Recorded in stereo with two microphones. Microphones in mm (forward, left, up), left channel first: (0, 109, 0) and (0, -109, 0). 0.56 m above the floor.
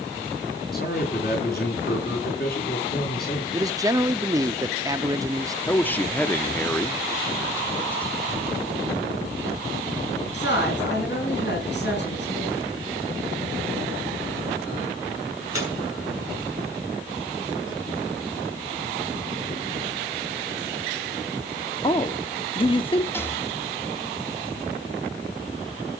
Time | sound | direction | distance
0.7 | a man speaking | 45° left (ahead or behind) | 6.5 m
3.5 | a man speaking | 15° right (ahead or behind) | 0.7 m
5.7 | a man speaking | 10° left (ahead or behind) | 0.7 m
10.3 | a woman speaking | 55° left (ahead or behind) | 6.5 m
15.5 | tearing paper | 80° left | 6.5 m
21.8 | a man speaking | 25° left (ahead or behind) | 1.1 m
23.1 | a rattle | 10° left (ahead or behind) | 0.9 m